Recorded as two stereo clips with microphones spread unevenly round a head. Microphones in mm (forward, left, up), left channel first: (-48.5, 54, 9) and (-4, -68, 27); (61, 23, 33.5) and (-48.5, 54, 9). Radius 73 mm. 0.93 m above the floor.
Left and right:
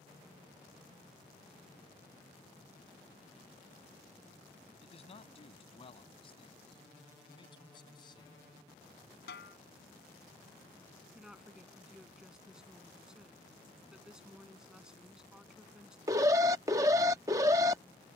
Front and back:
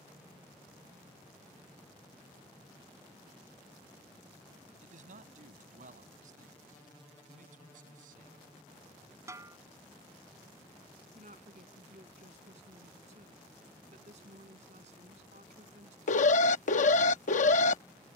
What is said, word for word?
It does not do to dwell on these things. It makes one so sick. Do not forget what you have just this morning said, that this morning's lessons ought to have been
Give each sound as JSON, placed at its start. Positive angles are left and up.
{"t": 4.8, "sound": "a man speaking", "azimuth_deg": 155}
{"t": 9.3, "sound": "a snare drum", "azimuth_deg": 95}
{"t": 11.2, "sound": "a woman speaking", "azimuth_deg": -155}
{"t": 16.1, "sound": "an alarm", "azimuth_deg": 0}